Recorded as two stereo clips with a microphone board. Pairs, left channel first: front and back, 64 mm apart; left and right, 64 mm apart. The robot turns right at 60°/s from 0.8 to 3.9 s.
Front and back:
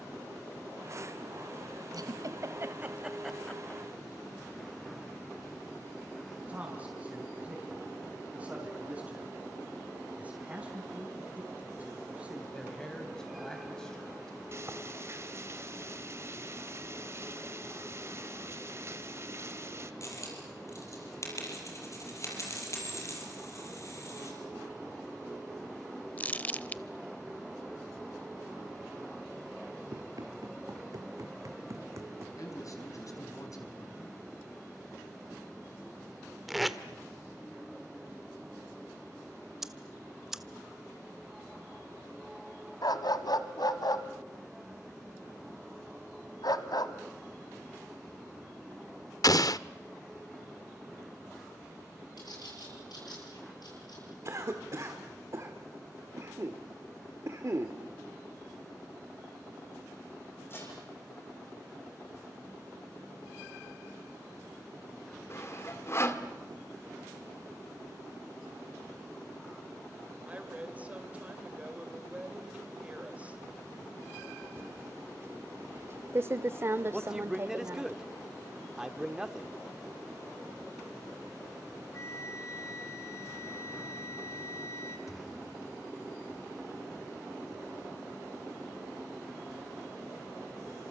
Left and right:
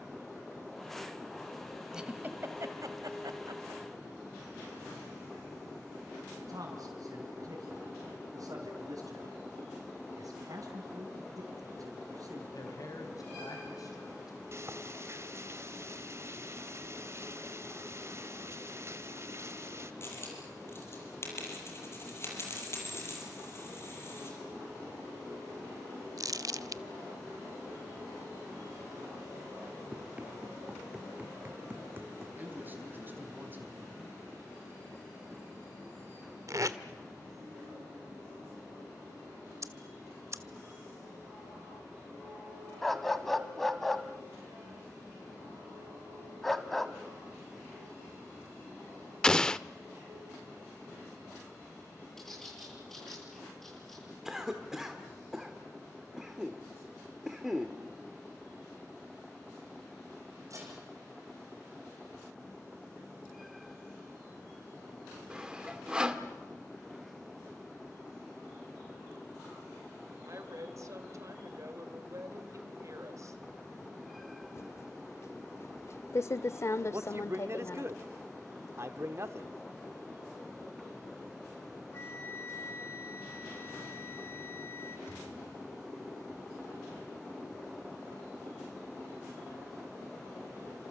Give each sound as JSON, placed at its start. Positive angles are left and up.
{"t": 1.9, "sound": "a giggle", "azimuth_deg": -170, "distance_m": 1.5}
{"t": 6.4, "sound": "a man speaking", "azimuth_deg": -115, "distance_m": 4.0}
{"t": 12.5, "sound": "a man speaking", "azimuth_deg": 80, "distance_m": 4.0}
{"t": 14.5, "sound": "frying", "azimuth_deg": -135, "distance_m": 1.5}
{"t": 20.0, "sound": "a dropped coin", "azimuth_deg": 40, "distance_m": 7.5}
{"t": 26.2, "sound": "crumpling", "azimuth_deg": -65, "distance_m": 0.6}
{"t": 29.9, "sound": "running footsteps", "azimuth_deg": -160, "distance_m": 2.5}
{"t": 32.4, "sound": "a man speaking", "azimuth_deg": -30, "distance_m": 5.0}
{"t": 36.5, "sound": "tape being pulled", "azimuth_deg": -90, "distance_m": 1.1}
{"t": 39.6, "sound": "ticking", "azimuth_deg": -95, "distance_m": 1.2}
{"t": 42.8, "sound": "a dog barking", "azimuth_deg": 5, "distance_m": 1.2}
{"t": 49.2, "sound": "an explosion", "azimuth_deg": 15, "distance_m": 0.6}
{"t": 52.2, "sound": "a bird", "azimuth_deg": 5, "distance_m": 9.5}
{"t": 54.2, "sound": "a cough", "azimuth_deg": -170, "distance_m": 1.4}
{"t": 60.5, "sound": "tape being pulled", "azimuth_deg": -50, "distance_m": 7.5}
{"t": 65.3, "sound": "sawing", "azimuth_deg": -20, "distance_m": 1.6}
{"t": 70.2, "sound": "a woman speaking", "azimuth_deg": -115, "distance_m": 2.5}
{"t": 74.5, "sound": "typing on a keyboard", "azimuth_deg": 130, "distance_m": 0.6}
{"t": 76.9, "sound": "a man speaking", "azimuth_deg": -100, "distance_m": 1.1}
{"t": 81.9, "sound": "a flute", "azimuth_deg": 40, "distance_m": 2.0}
{"t": 85.1, "sound": "a thud", "azimuth_deg": 35, "distance_m": 3.5}